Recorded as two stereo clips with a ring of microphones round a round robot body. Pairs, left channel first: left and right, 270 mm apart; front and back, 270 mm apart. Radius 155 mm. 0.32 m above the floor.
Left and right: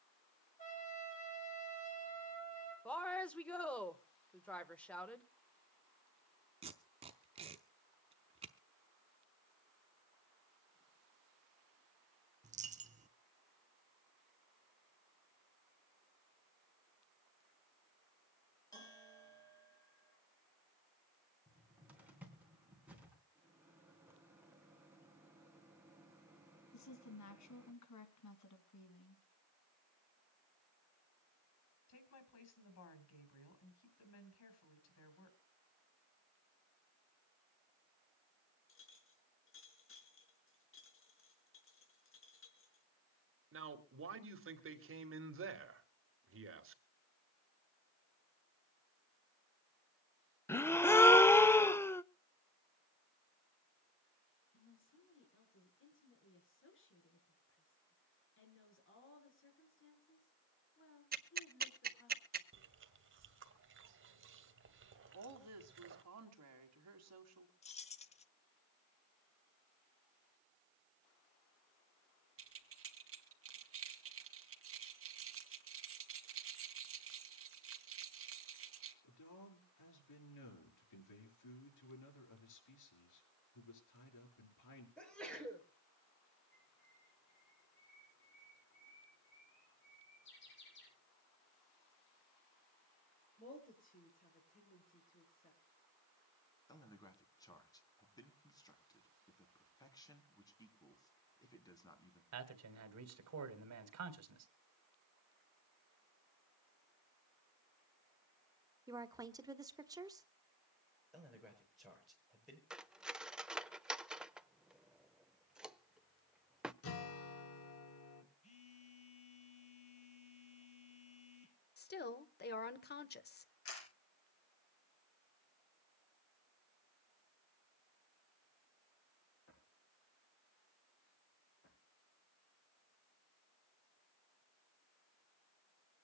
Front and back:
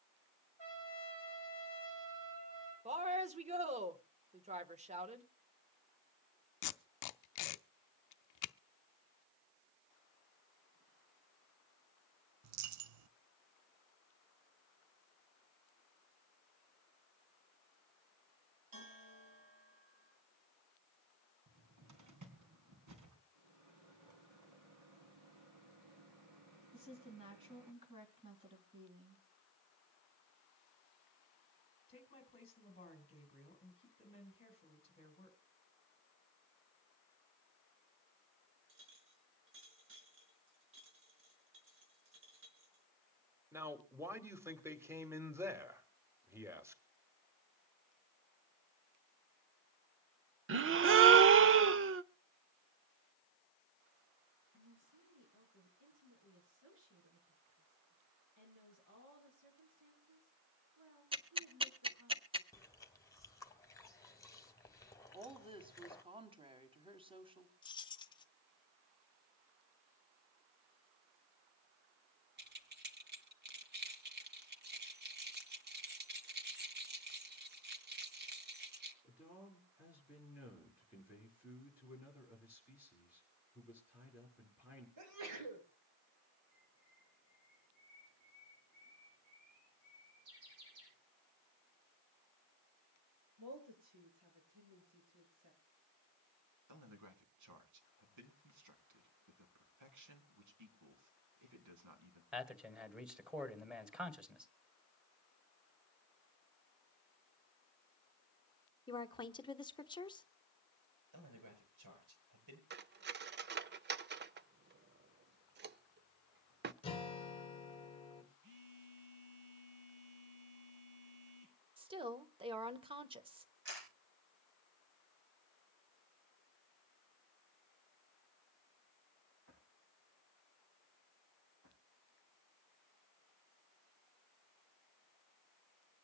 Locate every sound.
0.6 s a trumpet: 155° left, 9.5 m
2.9 s a woman speaking: 170° left, 1.2 m
6.6 s tape being pulled: 20° right, 0.6 m
12.4 s a dropped coin: 155° right, 0.7 m
18.7 s a bell: 165° left, 8.5 m
21.5 s a cupboard door: 175° right, 4 m
23.4 s a microwave: 170° right, 3 m
26.7 s a woman speaking: 105° left, 3 m
31.9 s a woman speaking: 70° left, 3.5 m
38.7 s a clink: 130° left, 4 m
43.5 s a man speaking: 100° right, 2.0 m
50.5 s a gasp: 170° left, 0.6 m
54.5 s a woman speaking: 135° left, 5.5 m
61.1 s ticking: 120° right, 1.7 m
62.5 s chewing: 75° right, 1.7 m
65.1 s a woman speaking: 110° right, 2.5 m
67.6 s keys jangling: 55° left, 0.9 m
72.4 s keys jangling: 130° right, 2.0 m
79.0 s a man speaking: 95° left, 5.5 m
85.0 s a sneeze: 175° left, 6 m
86.5 s a bird: 140° left, 9.5 m
93.4 s a woman speaking: 150° left, 7 m
96.7 s a man speaking: 165° left, 3.5 m
102.3 s a man speaking: 95° right, 2.0 m
108.9 s a woman speaking: 40° right, 1.0 m
111.1 s a man speaking: straight behind, 8 m
112.7 s cutlery clinking: 175° right, 0.7 m
116.8 s a guitar: 70° left, 1.7 m
118.4 s a phone buzzing: 155° left, 3.5 m
121.8 s a woman speaking: 120° left, 1.1 m
123.7 s a camera shutter: 125° left, 8 m
129.5 s a drawer: 135° left, 9 m